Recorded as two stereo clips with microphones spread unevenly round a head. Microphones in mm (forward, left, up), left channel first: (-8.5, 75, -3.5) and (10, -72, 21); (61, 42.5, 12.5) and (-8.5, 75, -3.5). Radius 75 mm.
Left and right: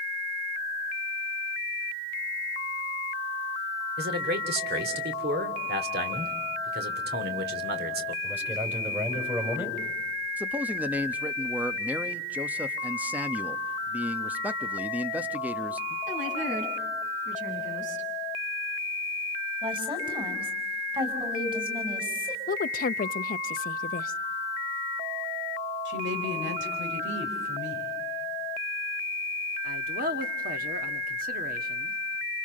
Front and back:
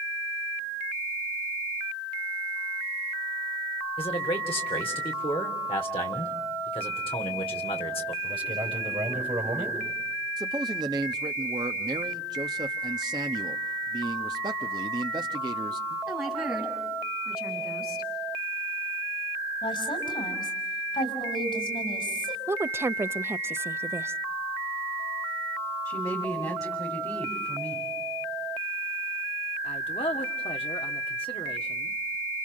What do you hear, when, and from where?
4.0 s a man speaking: 60° right, 2.5 m
8.2 s a man speaking: 160° right, 5.5 m
10.4 s a man speaking: 165° right, 1.0 m
16.1 s a woman speaking: 125° right, 7.5 m
19.6 s a woman speaking: 20° right, 5.5 m
22.5 s a woman speaking: 105° left, 0.6 m
25.9 s a woman speaking: 95° right, 4 m
29.6 s a man speaking: 50° right, 1.6 m